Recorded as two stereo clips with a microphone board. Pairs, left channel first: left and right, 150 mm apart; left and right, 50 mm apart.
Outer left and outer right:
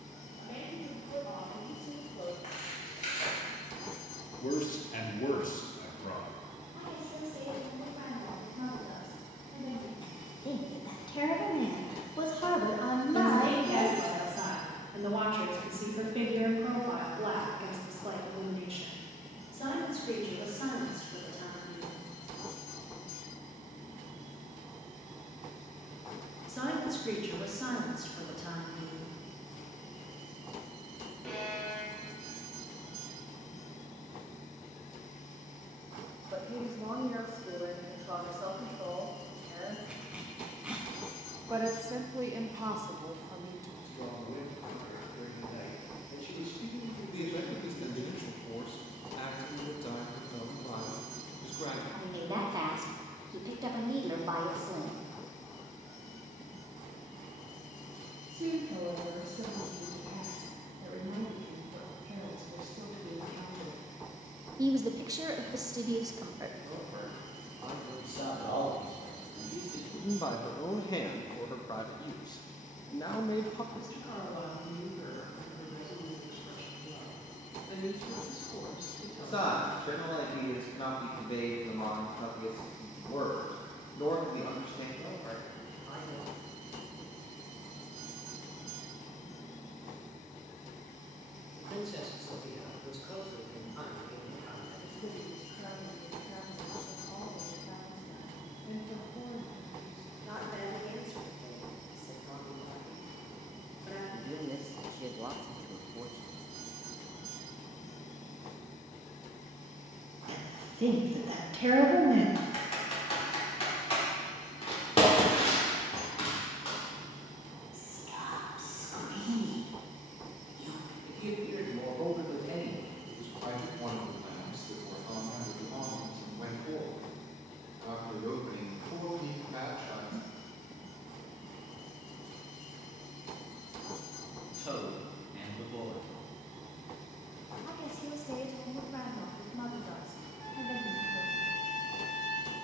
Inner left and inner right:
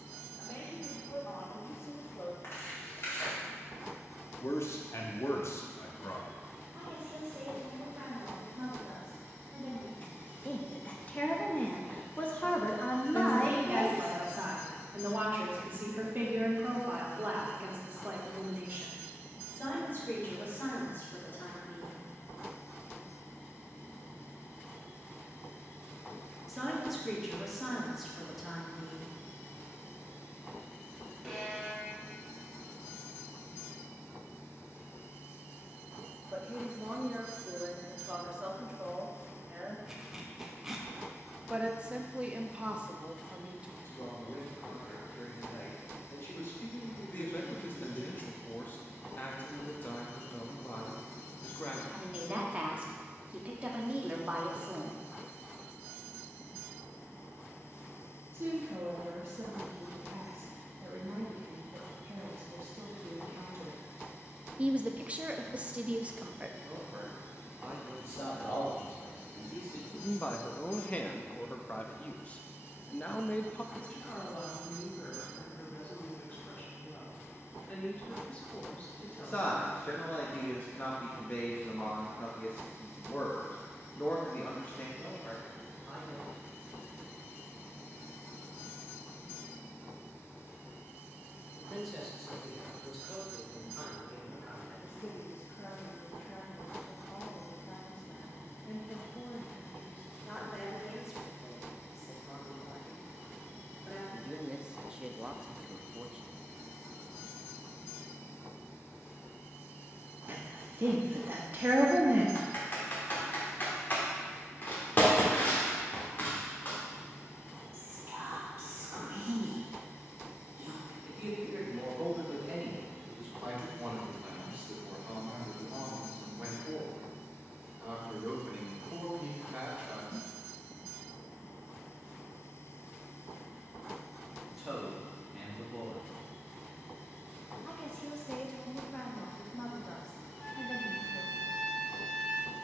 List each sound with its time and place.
0.4 s a woman speaking: 50° left (ahead or behind), 3 m; by 2.3 s 35° left (ahead or behind), 0.9 m
2.4 s tearing paper: 55° left (ahead or behind), 2 m
4.4 s a man speaking: 65° left (ahead or behind), 1.0 m
6.7 s a woman speaking: 40° right (ahead or behind), 3 m
10.0 s a woman speaking: 30° left (ahead or behind), 0.9 m
13.1 s a woman speaking: 40° right (ahead or behind), 1.5 m
19.5 s a woman speaking: 45° left (ahead or behind), 3 m
26.5 s a woman speaking: centre (ahead or behind), 1.7 m
31.2 s a violin: 5° left (ahead or behind), 1.5 m
36.3 s a woman speaking: 20° right (ahead or behind), 1.2 m
39.9 s a zipper: 5° right (ahead or behind), 0.8 m
41.5 s a woman speaking: 20° right (ahead or behind), 0.7 m
43.8 s a man speaking: 55° left (ahead or behind), 2.5 m
47.1 s a man speaking: 40° left (ahead or behind), 1.1 m
51.9 s a woman speaking: 25° right (ahead or behind), 1.1 m
58.3 s a woman speaking: 50° right (ahead or behind), 1.3 m
64.6 s a woman speaking: 25° right (ahead or behind), 0.6 m
66.6 s a woman speaking: 30° right (ahead or behind), 1.0 m
68.0 s a man speaking: 70° left (ahead or behind), 2.5 m
69.9 s a man speaking: 30° left (ahead or behind), 0.6 m
73.7 s a woman speaking: 25° left (ahead or behind), 1.7 m
79.2 s a man speaking: 35° left (ahead or behind), 0.9 m
85.0 s a woman speaking: 10° left (ahead or behind), 2.5 m
91.6 s a man speaking: centre (ahead or behind), 2 m
94.8 s a woman speaking: 35° left (ahead or behind), 0.9 m
100.2 s a woman speaking: 5° right (ahead or behind), 2 m
104.1 s a man speaking: 20° right (ahead or behind), 0.6 m
110.3 s a woman speaking: 40° right (ahead or behind), 1.2 m
112.3 s typing on a keyboard: 40° left (ahead or behind), 1.6 m
117.7 s whispering: 45° right (ahead or behind), 1.4 m
121.0 s a man speaking: 20° right (ahead or behind), 3 m
123.4 s a man speaking: 30° right (ahead or behind), 1.9 m
130.1 s a snare drum: 85° right, 0.8 m
134.5 s a man speaking: 5° right (ahead or behind), 1.7 m
137.6 s a woman speaking: 20° left (ahead or behind), 1.3 m
140.4 s a trumpet: 15° left (ahead or behind), 1.1 m